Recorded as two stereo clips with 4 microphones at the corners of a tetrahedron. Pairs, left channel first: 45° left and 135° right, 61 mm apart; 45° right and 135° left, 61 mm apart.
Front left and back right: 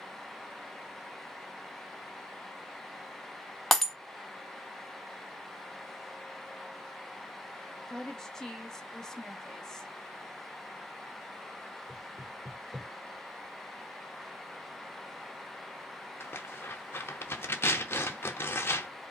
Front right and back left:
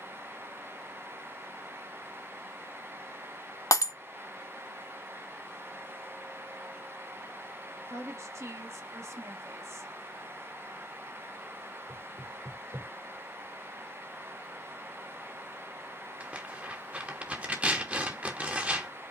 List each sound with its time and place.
3.7 s breaking glass: 40° right, 1.1 m
7.9 s a woman speaking: 125° left, 1.3 m
11.9 s knocking: 140° left, 1.6 m
16.2 s tearing paper: 80° left, 1.0 m